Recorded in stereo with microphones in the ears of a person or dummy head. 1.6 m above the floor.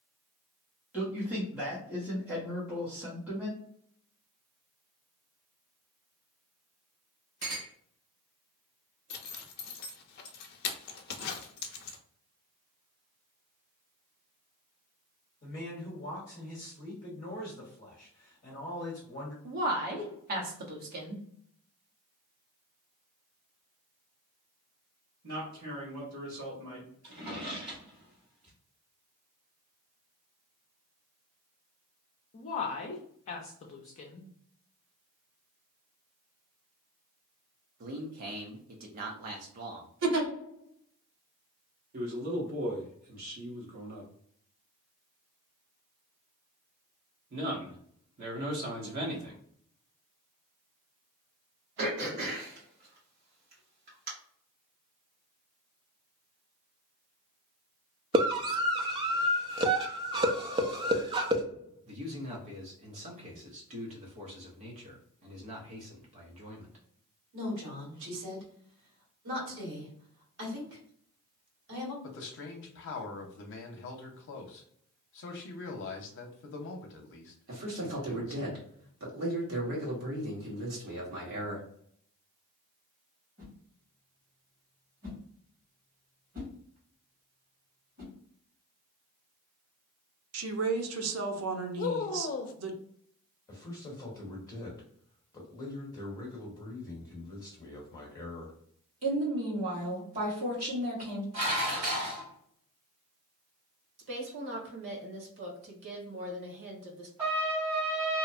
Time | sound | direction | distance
0.9 | a man speaking | 5° right (ahead or behind) | 0.9 m
7.4 | a clink | 55° right (ahead or behind) | 1.4 m
9.1 | a zipper | 55° left (ahead or behind) | 0.5 m
15.4 | a man speaking | 35° left (ahead or behind) | 1.1 m
19.4 | a woman speaking | 50° right (ahead or behind) | 0.8 m
25.2 | a man speaking | 85° right | 1.2 m
27.0 | a drawer | 35° right (ahead or behind) | 1.7 m
32.3 | a woman speaking | 45° left (ahead or behind) | 0.6 m
37.8 | a man speaking | 45° right (ahead or behind) | 0.6 m
40.0 | a giggle | 85° right | 1.3 m
41.9 | a man speaking | 45° right (ahead or behind) | 1.1 m
47.3 | a man speaking | 55° right (ahead or behind) | 1.0 m
51.8 | throat clearing | 55° right (ahead or behind) | 1.1 m
58.1 | a scream | 25° right (ahead or behind) | 0.6 m
61.9 | a man speaking | 35° right (ahead or behind) | 0.9 m
67.3 | a woman speaking | 70° right (ahead or behind) | 1.6 m
72.0 | a man speaking | 65° left (ahead or behind) | 0.7 m
77.5 | a man speaking | 60° right (ahead or behind) | 1.3 m
83.4 | a whoosh | 50° right (ahead or behind) | 1.6 m
90.3 | a woman speaking | 85° right | 0.6 m
91.8 | a woman speaking | 45° left (ahead or behind) | 0.6 m
93.5 | a man speaking | 25° left (ahead or behind) | 1.2 m
99.0 | a woman speaking | 45° right (ahead or behind) | 1.5 m
101.3 | dishes clattering | 45° right (ahead or behind) | 1.9 m
104.0 | a woman speaking | 60° right (ahead or behind) | 1.0 m
107.2 | a trumpet | 20° right (ahead or behind) | 2.0 m